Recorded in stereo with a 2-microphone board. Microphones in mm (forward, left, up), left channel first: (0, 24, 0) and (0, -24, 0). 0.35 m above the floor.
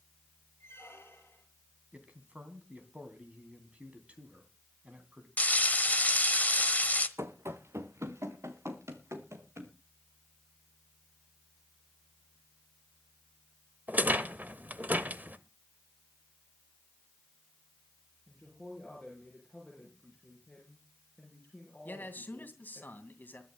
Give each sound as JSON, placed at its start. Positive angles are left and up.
{"t": 0.6, "sound": "a squeak", "side_deg": 60, "distance_m": 3.0}
{"t": 1.9, "sound": "a man speaking", "side_deg": -30, "distance_m": 3.0}
{"t": 5.4, "sound": "frying", "side_deg": 35, "distance_m": 1.0}
{"t": 7.2, "sound": "running footsteps", "side_deg": -70, "distance_m": 1.3}
{"t": 13.9, "sound": "a rattle", "side_deg": -40, "distance_m": 0.8}
{"t": 18.3, "sound": "a woman speaking", "side_deg": 15, "distance_m": 6.0}
{"t": 21.9, "sound": "a man speaking", "side_deg": 45, "distance_m": 2.5}